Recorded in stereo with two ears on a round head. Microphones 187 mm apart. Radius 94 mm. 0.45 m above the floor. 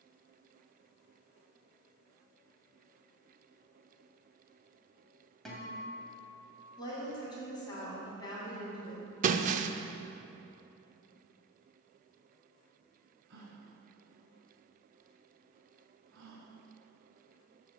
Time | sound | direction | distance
5.5 | a guitar | centre (ahead or behind) | 2.0 m
6.8 | a woman speaking | 20° left (ahead or behind) | 3 m
9.2 | breaking glass | 35° right (ahead or behind) | 0.5 m
13.3 | a gasp | 70° right (ahead or behind) | 2 m